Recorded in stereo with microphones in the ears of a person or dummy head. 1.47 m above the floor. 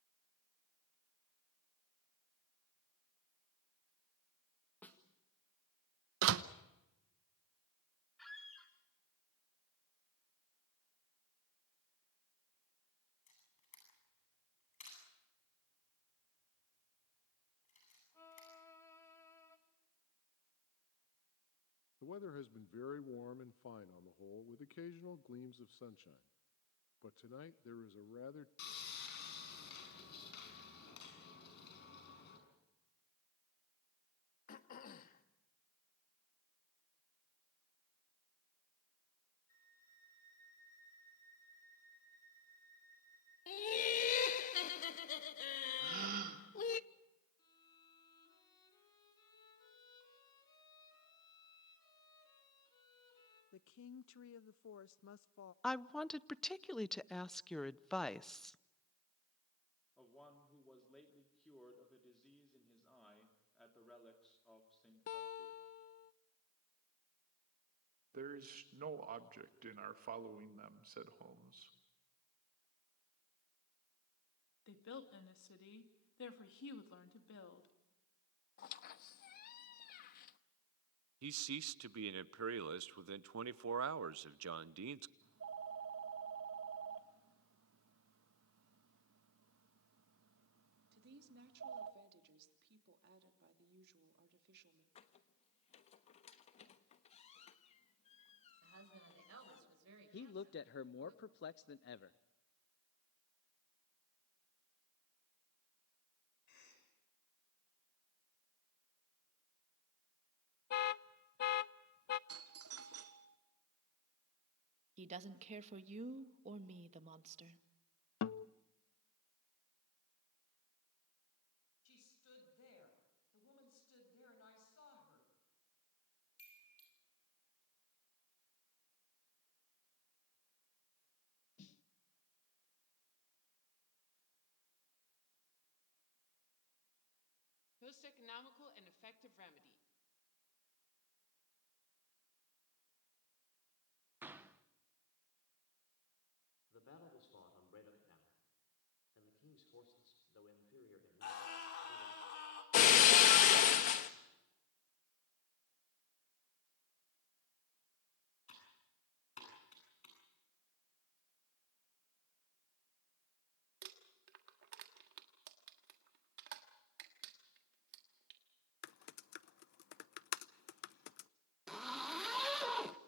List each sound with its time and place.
4.8 s a snare drum: 10° left (ahead or behind), 1.9 m
6.2 s a door slam: 70° right (ahead or behind), 0.9 m
8.2 s a squeak: centre (ahead or behind), 3 m
13.3 s a camera shutter: 40° left (ahead or behind), 9 m
18.1 s a violin: 15° left (ahead or behind), 1.8 m
22.0 s a man speaking: 65° left (ahead or behind), 0.6 m
28.6 s sawing: 60° left (ahead or behind), 6 m
34.5 s throat clearing: 45° left (ahead or behind), 1.4 m
39.5 s a flute: 15° left (ahead or behind), 8.5 m
43.5 s laughter: 45° left (ahead or behind), 1.2 m
45.8 s a gasp: 50° right (ahead or behind), 2.5 m
47.4 s a violin: 25° left (ahead or behind), 6.5 m
53.5 s a woman speaking: 70° left (ahead or behind), 0.6 m
55.6 s a woman speaking: 5° left (ahead or behind), 0.6 m
60.0 s a man speaking: 5° left (ahead or behind), 3 m
65.1 s a guitar: 45° left (ahead or behind), 0.7 m
68.1 s a man speaking: 45° right (ahead or behind), 1.6 m
74.7 s a woman speaking: 70° left (ahead or behind), 2.5 m
78.6 s a squeak: 45° left (ahead or behind), 1.1 m
81.2 s a man speaking: 80° right, 0.8 m
85.2 s a phone ringing: 70° right (ahead or behind), 1.4 m
90.9 s a woman speaking: 55° right (ahead or behind), 3 m
95.0 s a squeak: 30° left (ahead or behind), 1.0 m
98.6 s a woman speaking: 80° right, 5.5 m
100.1 s a man speaking: 55° left (ahead or behind), 0.7 m
106.5 s a cough: 60° left (ahead or behind), 7 m
110.7 s an alarm: 50° left (ahead or behind), 0.7 m
112.3 s a doorbell: 70° right (ahead or behind), 1.6 m
115.0 s a woman speaking: 35° right (ahead or behind), 1.5 m
118.2 s a guitar: 80° left, 0.5 m
121.8 s a woman speaking: 80° left, 7.5 m
126.4 s a chime: 35° left (ahead or behind), 6 m
131.6 s a snare drum: 40° left (ahead or behind), 0.7 m
137.8 s a woman speaking: 40° left (ahead or behind), 2 m
144.2 s a gunshot: 10° right (ahead or behind), 0.7 m
146.7 s a man speaking: 75° left (ahead or behind), 4 m
151.2 s a scream: 55° left (ahead or behind), 4.5 m
152.7 s breaking glass: 40° left (ahead or behind), 0.9 m
158.5 s typing on a keyboard: 40° left (ahead or behind), 9 m
163.8 s crumpling: 50° right (ahead or behind), 1.4 m
168.8 s typing on a keyboard: 55° left (ahead or behind), 0.6 m
171.7 s a zipper: centre (ahead or behind), 1.1 m